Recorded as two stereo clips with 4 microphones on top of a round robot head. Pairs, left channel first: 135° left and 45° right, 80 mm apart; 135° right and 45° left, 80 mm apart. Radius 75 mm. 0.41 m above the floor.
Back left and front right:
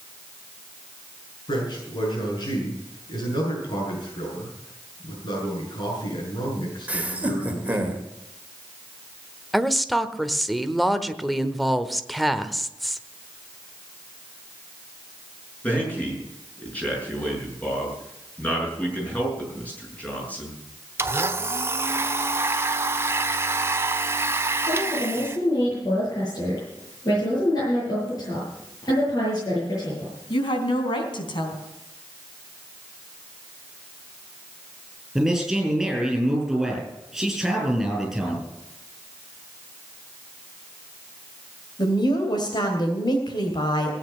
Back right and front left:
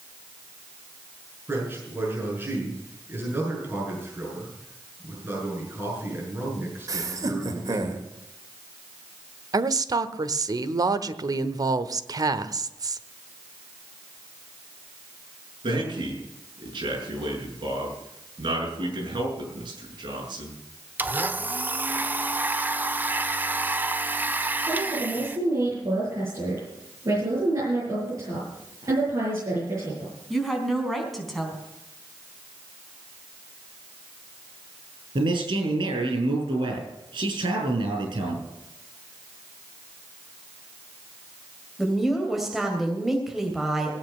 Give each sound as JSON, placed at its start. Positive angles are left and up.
{"t": 1.5, "sound": "a man speaking", "azimuth_deg": 110, "distance_m": 7.5}
{"t": 6.9, "sound": "laughter", "azimuth_deg": 20, "distance_m": 2.5}
{"t": 9.5, "sound": "a woman speaking", "azimuth_deg": 45, "distance_m": 1.2}
{"t": 15.6, "sound": "a man speaking", "azimuth_deg": 60, "distance_m": 7.5}
{"t": 21.0, "sound": "a blender", "azimuth_deg": -10, "distance_m": 1.3}
{"t": 24.6, "sound": "a woman speaking", "azimuth_deg": 90, "distance_m": 8.5}
{"t": 30.3, "sound": "a woman speaking", "azimuth_deg": 135, "distance_m": 3.5}
{"t": 35.1, "sound": "a man speaking", "azimuth_deg": 40, "distance_m": 6.5}
{"t": 41.8, "sound": "a woman speaking", "azimuth_deg": 135, "distance_m": 3.0}